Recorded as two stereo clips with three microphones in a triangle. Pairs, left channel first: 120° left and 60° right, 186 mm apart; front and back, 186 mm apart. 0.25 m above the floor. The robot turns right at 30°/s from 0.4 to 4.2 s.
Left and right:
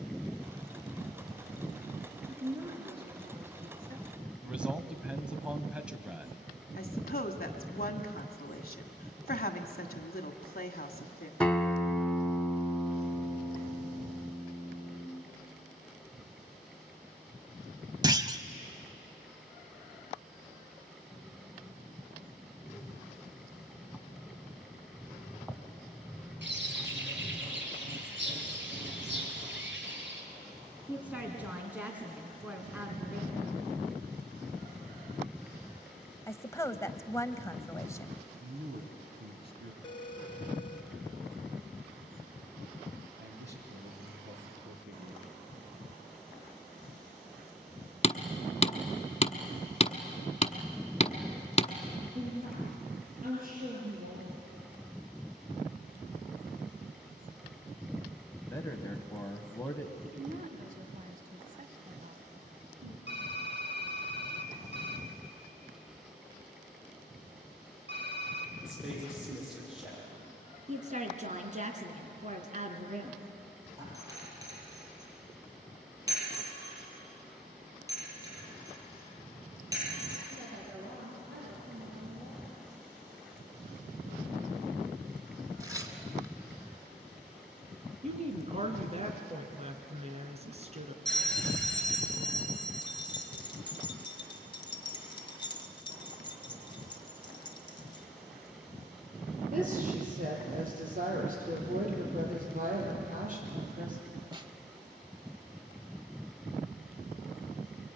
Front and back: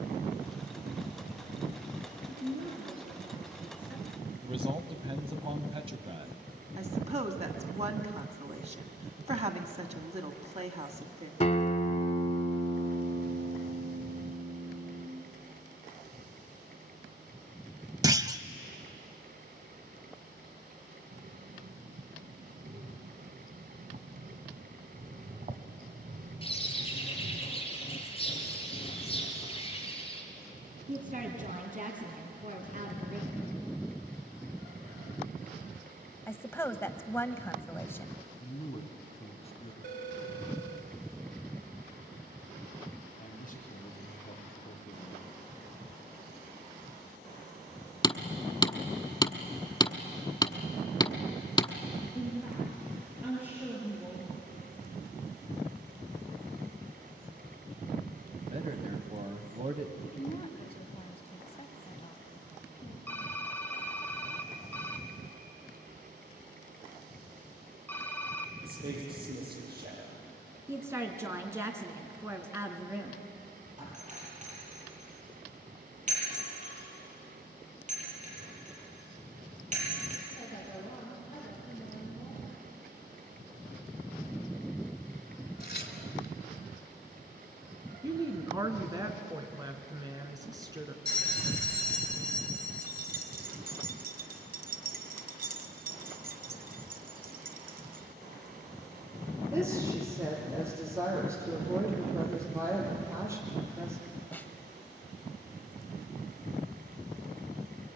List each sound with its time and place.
2.3 s a woman speaking: 140° right, 4 m; by 4.3 s 85° right, 4 m
4.4 s a man speaking: 140° right, 1.4 m
6.8 s a woman speaking: 140° left, 1.6 m
11.4 s a guitar: 35° left, 1.5 m
18.0 s a clunk: 115° right, 0.6 m
21.1 s breathing: 150° right, 0.9 m
26.4 s a bird: 60° right, 4 m
30.9 s a woman speaking: 140° right, 2.5 m
36.3 s a woman speaking: 65° left, 1.0 m
38.4 s a man speaking: 55° right, 3 m
39.8 s a phone ringing: 175° left, 0.8 m
43.2 s a man speaking: 45° right, 5 m
48.0 s hammering: 65° left, 1.1 m
52.1 s a woman speaking: 100° right, 6 m
58.5 s a man speaking: 175° right, 1.2 m
60.0 s a woman speaking: 45° right, 2 m
63.1 s typing on a keyboard: 80° right, 1.3 m
68.6 s a man speaking: 145° right, 9 m
70.7 s a woman speaking: 105° right, 2.5 m
73.8 s a doorbell: 130° right, 9 m
80.3 s a woman speaking: 85° right, 7 m
85.6 s tearing paper: 10° left, 2.5 m
88.0 s a woman speaking: 110° right, 2.5 m
91.0 s a bell: 155° right, 3.5 m
92.8 s keys jangling: 175° left, 1.5 m
99.5 s a woman speaking: 105° right, 6 m
104.3 s a snare drum: 70° right, 0.9 m